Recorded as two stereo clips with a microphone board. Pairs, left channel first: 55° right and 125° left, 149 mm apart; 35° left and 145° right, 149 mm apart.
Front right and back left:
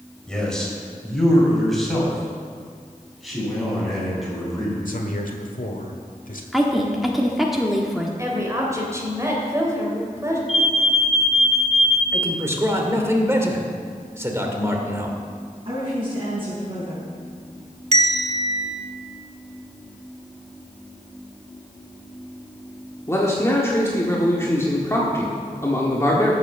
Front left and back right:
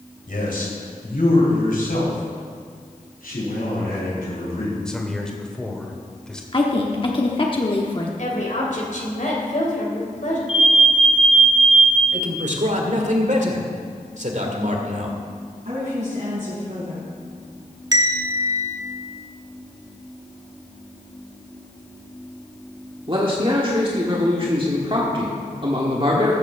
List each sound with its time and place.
0.3 s a man speaking: 30° left, 2.5 m; by 4.8 s 35° left, 5.5 m
4.8 s a man speaking: 50° right, 1.4 m
6.5 s a woman speaking: 35° left, 1.0 m
8.2 s a woman speaking: 55° left, 2.5 m
10.5 s an alarm: 10° right, 2.5 m
12.1 s a man speaking: 165° right, 1.7 m
15.7 s a woman speaking: straight behind, 4.5 m
17.9 s a bell: 155° left, 0.8 m
23.1 s a man speaking: 115° right, 1.4 m